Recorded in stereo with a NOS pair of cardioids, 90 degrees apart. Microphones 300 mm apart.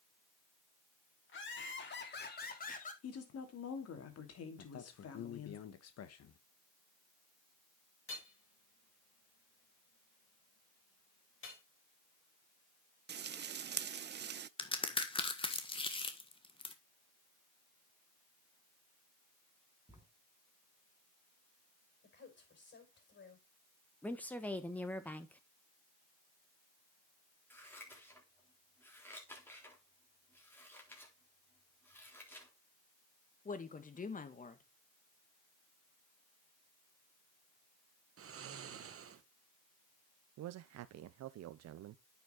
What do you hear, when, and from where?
1.3 s laughter: 45° left, 4.5 m; by 2.9 s 25° left, 3 m
3.0 s a woman speaking: 55° left, 3 m
4.6 s a man speaking: 60° left, 1.3 m
8.1 s hammering: 45° left, 4.5 m
13.1 s frying: 40° right, 0.5 m
14.6 s a crack: 20° left, 1.6 m
19.9 s writing: 10° right, 5.5 m
22.0 s a woman speaking: 40° left, 6 m
24.0 s a woman speaking: 5° left, 1.2 m
27.5 s scissors: 5° left, 3.5 m
33.5 s a woman speaking: 30° left, 1.8 m
38.2 s snoring: 50° right, 1.1 m
40.4 s a man speaking: 65° right, 0.6 m